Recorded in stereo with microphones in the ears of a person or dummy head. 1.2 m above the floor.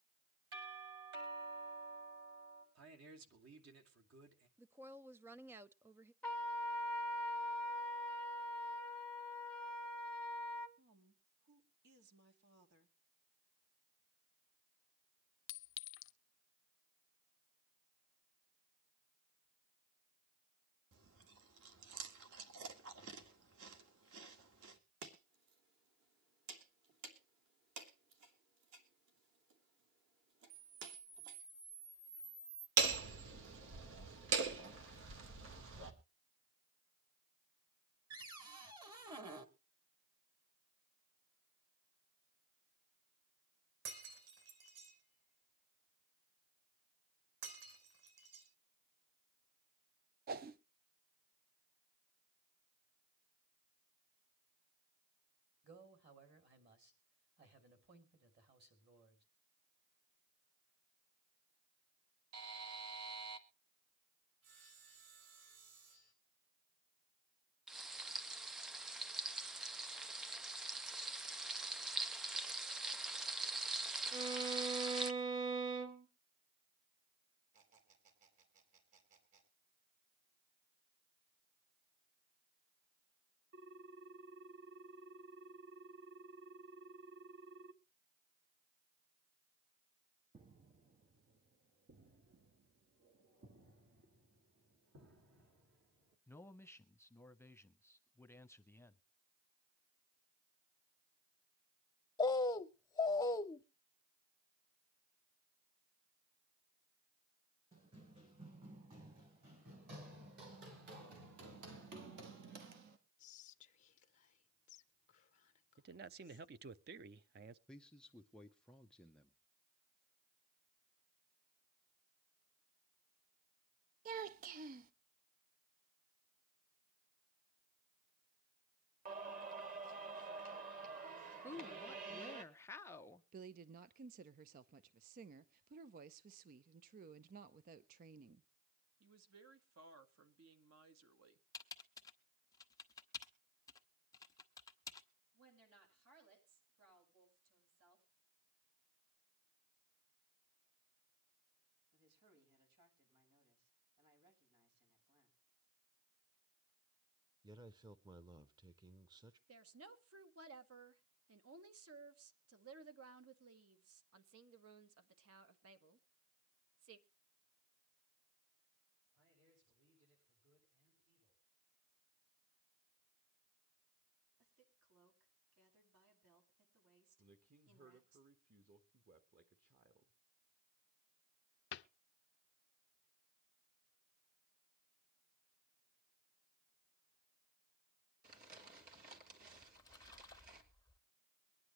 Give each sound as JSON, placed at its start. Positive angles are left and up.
{"t": 0.5, "sound": "a doorbell", "side_deg": -55, "distance_m": 8.0}
{"t": 2.8, "sound": "a man speaking", "side_deg": -70, "distance_m": 2.5}
{"t": 4.6, "sound": "a woman speaking", "side_deg": -10, "distance_m": 0.7}
{"t": 6.2, "sound": "a trumpet", "side_deg": 5, "distance_m": 0.8}
{"t": 10.8, "sound": "a woman speaking", "side_deg": -60, "distance_m": 2.5}
{"t": 15.5, "sound": "a clink", "side_deg": 75, "distance_m": 0.7}
{"t": 20.9, "sound": "chewing", "side_deg": -80, "distance_m": 1.9}
{"t": 25.0, "sound": "chopping", "side_deg": -65, "distance_m": 3.0}
{"t": 30.5, "sound": "a camera shutter", "side_deg": -40, "distance_m": 1.8}
{"t": 32.8, "sound": "hammering", "side_deg": -70, "distance_m": 2.5}
{"t": 38.1, "sound": "a cupboard door", "side_deg": -25, "distance_m": 1.2}
{"t": 43.9, "sound": "breaking glass", "side_deg": -55, "distance_m": 5.0}
{"t": 50.3, "sound": "a whoosh", "side_deg": -40, "distance_m": 0.7}
{"t": 55.6, "sound": "a man speaking", "side_deg": -50, "distance_m": 3.0}
{"t": 62.3, "sound": "a buzzer", "side_deg": -80, "distance_m": 1.9}
{"t": 64.4, "sound": "sawing", "side_deg": -90, "distance_m": 7.0}
{"t": 67.7, "sound": "frying", "side_deg": -5, "distance_m": 0.7}
{"t": 74.1, "sound": "a violin", "side_deg": -70, "distance_m": 3.0}
{"t": 77.5, "sound": "a squeak", "side_deg": -40, "distance_m": 5.0}
{"t": 83.5, "sound": "a ringtone", "side_deg": -60, "distance_m": 1.0}
{"t": 90.3, "sound": "footsteps", "side_deg": -35, "distance_m": 1.8}
{"t": 96.3, "sound": "a man speaking", "side_deg": 10, "distance_m": 0.6}
{"t": 102.2, "sound": "a bird", "side_deg": 20, "distance_m": 0.6}
{"t": 107.7, "sound": "running footsteps", "side_deg": -40, "distance_m": 5.5}
{"t": 113.2, "sound": "whispering", "side_deg": 45, "distance_m": 0.8}
{"t": 115.8, "sound": "a man speaking", "side_deg": -45, "distance_m": 0.6}
{"t": 117.7, "sound": "a man speaking", "side_deg": 5, "distance_m": 0.8}
{"t": 124.0, "sound": "a child speaking", "side_deg": -45, "distance_m": 0.8}
{"t": 129.1, "sound": "singing", "side_deg": -40, "distance_m": 1.6}
{"t": 131.4, "sound": "a woman speaking", "side_deg": 15, "distance_m": 0.8}
{"t": 133.3, "sound": "a woman speaking", "side_deg": -45, "distance_m": 0.6}
{"t": 139.0, "sound": "a woman speaking", "side_deg": -80, "distance_m": 1.6}
{"t": 141.5, "sound": "typing on a keyboard", "side_deg": 20, "distance_m": 0.9}
{"t": 145.3, "sound": "a woman speaking", "side_deg": -85, "distance_m": 9.0}
{"t": 151.9, "sound": "a man speaking", "side_deg": -55, "distance_m": 6.5}
{"t": 157.4, "sound": "a man speaking", "side_deg": -20, "distance_m": 0.7}
{"t": 159.5, "sound": "a woman speaking", "side_deg": -70, "distance_m": 1.4}
{"t": 164.1, "sound": "a woman speaking", "side_deg": -75, "distance_m": 1.6}
{"t": 169.1, "sound": "a man speaking", "side_deg": -75, "distance_m": 7.0}
{"t": 174.4, "sound": "a woman speaking", "side_deg": -80, "distance_m": 6.5}
{"t": 177.2, "sound": "a man speaking", "side_deg": -45, "distance_m": 1.2}
{"t": 181.7, "sound": "a cupboard door", "side_deg": 60, "distance_m": 0.5}
{"t": 188.2, "sound": "crumpling", "side_deg": -45, "distance_m": 3.5}
{"t": 189.6, "sound": "a splash", "side_deg": 15, "distance_m": 1.7}